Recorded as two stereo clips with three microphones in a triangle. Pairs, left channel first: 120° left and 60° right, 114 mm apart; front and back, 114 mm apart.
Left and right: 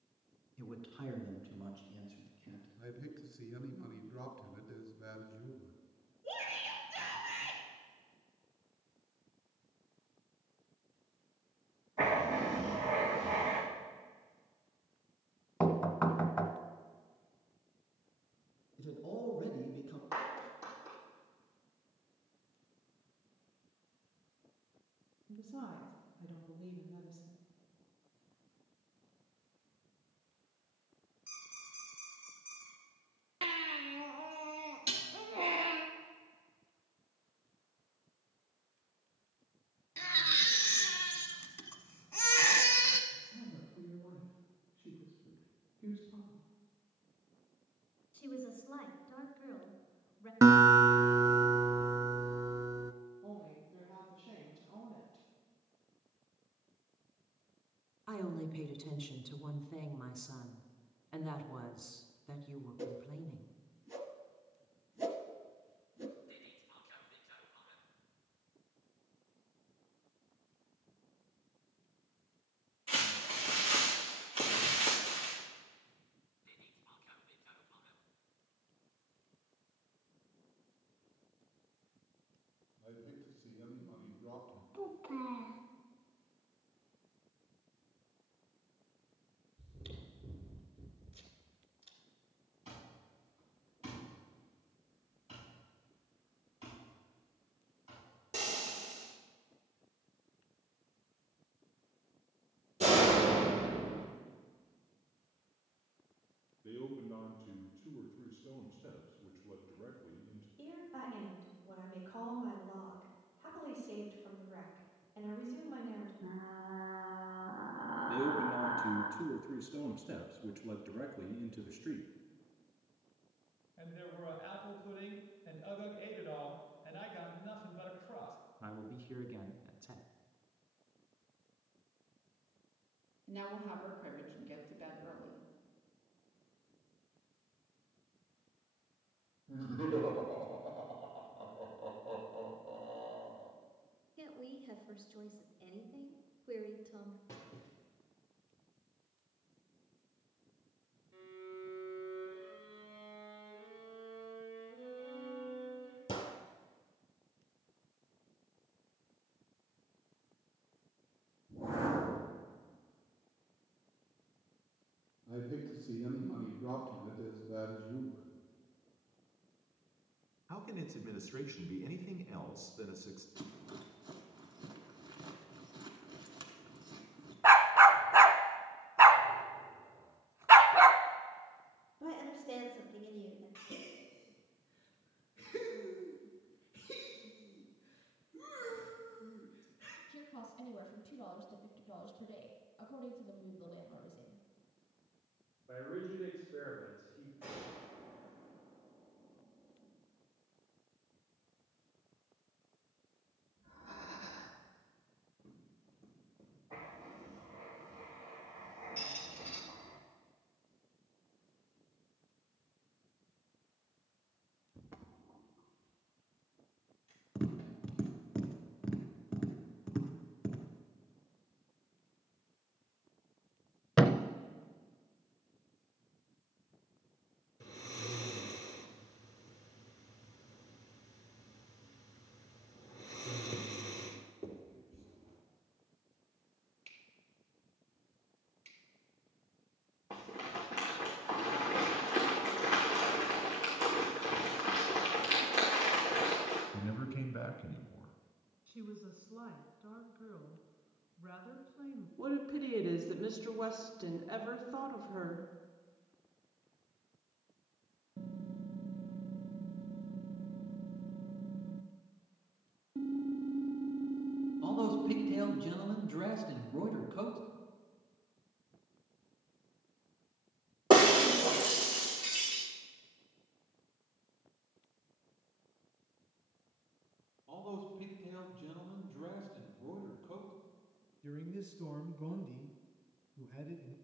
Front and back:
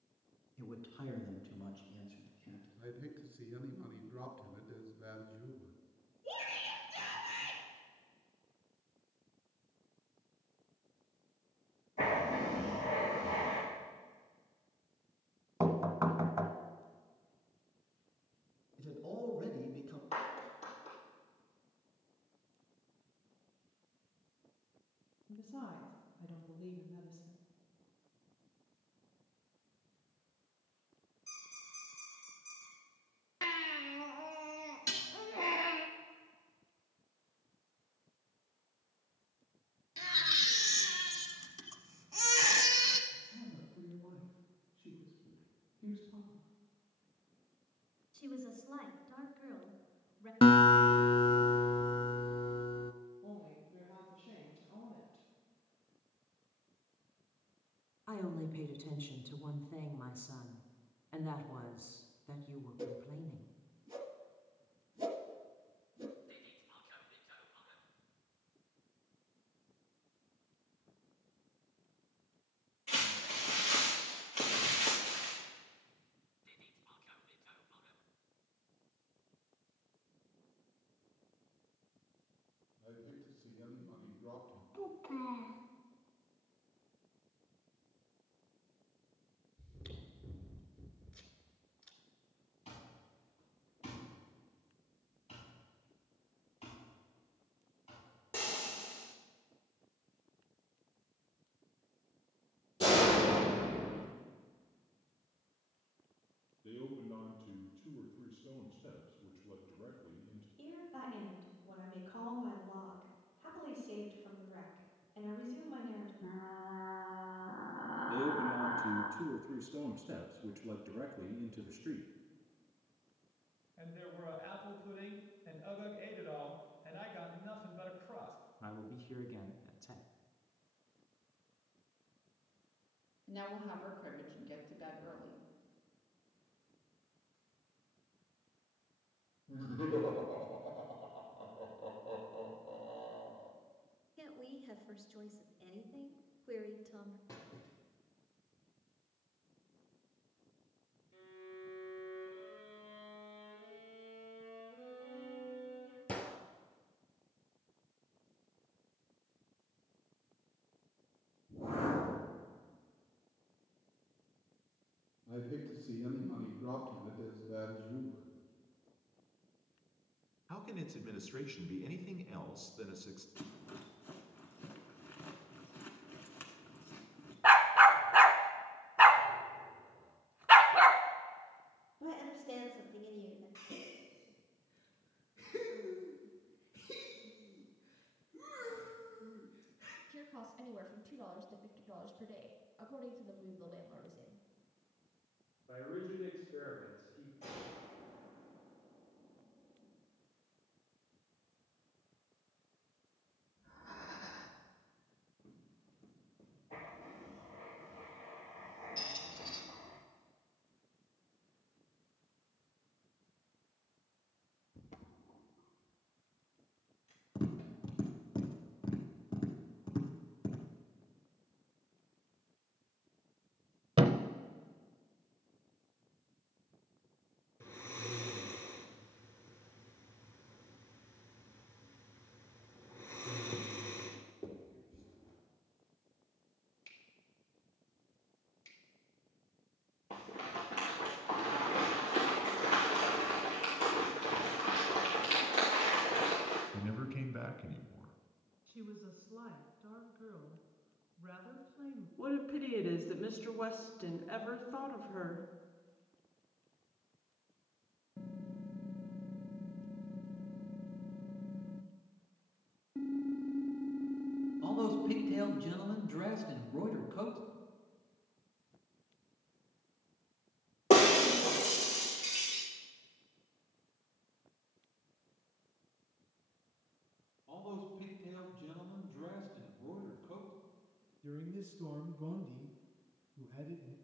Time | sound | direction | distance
0.6 | a man speaking | 55° left | 1.5 m
2.8 | a man speaking | 110° right | 1.7 m
6.2 | a shout | 10° left | 3.5 m
12.0 | writing | 5° right | 4.5 m
15.6 | knocking | straight behind | 0.8 m
18.8 | a man speaking | 75° left | 1.7 m
20.1 | a clap | 5° left | 5 m
25.3 | a woman speaking | 30° right | 2.5 m
31.3 | a squeak | 15° left | 4 m
33.4 | a baby crying | 50° right | 1.0 m
34.9 | dishes clattering | 60° right | 1.6 m
40.0 | a baby crying | 175° left | 1.0 m
43.1 | a woman speaking | 15° left | 2.5 m
48.1 | a woman speaking | 70° left | 1.4 m
50.4 | a guitar | 5° right | 0.5 m
53.2 | a woman speaking | 5° right | 4.5 m
58.1 | a woman speaking | 35° left | 1.0 m
62.8 | a whoosh | 125° right | 1.2 m
66.3 | whispering | 70° left | 1.4 m
72.9 | crumpling | 20° right | 3.5 m
76.5 | whispering | 75° left | 1.1 m
82.8 | a man speaking | 35° right | 3.5 m
84.7 | a child speaking | 20° right | 1.1 m
89.6 | chewing | 75° right | 1.8 m
92.7 | an alarm clock | 25° right | 6 m
98.3 | frying | 70° right | 1.6 m
102.8 | a door slam | 40° right | 3 m
106.6 | a man speaking | 5° right | 2 m
110.6 | a woman speaking | 10° left | 5.5 m
116.2 | frying | 35° right | 1.6 m
118.1 | a man speaking | 130° right | 1.8 m
123.8 | a man speaking | 65° left | 2.5 m
128.6 | a man speaking | 15° right | 1.1 m
133.3 | a woman speaking | 45° right | 3 m
139.5 | laughter | 25° right | 5 m
144.2 | a woman speaking | 90° right | 1.5 m
147.3 | a squeak | 60° left | 1.4 m
151.1 | a violin | 5° right | 3 m
156.1 | a gunshot | 80° left | 0.9 m
161.5 | a whoosh | straight ahead | 2.5 m
165.3 | a man speaking | 20° right | 3 m
170.5 | a man speaking | 90° right | 1.2 m
173.3 | a rattle | 60° right | 1.1 m
177.4 | a dog barking | 115° right | 0.6 m
182.0 | a woman speaking | 30° right | 3.5 m
183.6 | a gasp | 55° left | 2 m
190.1 | a woman speaking | 90° left | 1.5 m
195.7 | a man speaking | 20° right | 5 m
197.4 | a gunshot | 15° left | 4.5 m
203.6 | breathing | 60° right | 1.5 m
205.4 | tapping | 30° right | 4 m
206.7 | writing | 5° right | 3 m
209.0 | a squeak | 45° left | 1.8 m
214.7 | footsteps | 20° left | 1.0 m
217.3 | tapping | 40° left | 1.2 m
224.0 | a thud | 155° right | 0.6 m
227.6 | snoring | 65° left | 1.3 m
234.4 | a finger snap | 55° right | 2 m
240.1 | a rattle | straight ahead | 3.5 m
246.7 | a man speaking | 95° left | 1.2 m
248.7 | a woman speaking | 120° right | 1.2 m
252.2 | a woman speaking | 65° right | 1.3 m
258.2 | typing on a keyboard | 85° right | 0.5 m
264.6 | a man speaking | 40° right | 2 m
270.9 | breaking glass | 10° right | 3 m
277.5 | a man speaking | 30° right | 3 m
281.2 | a man speaking | 140° right | 1.2 m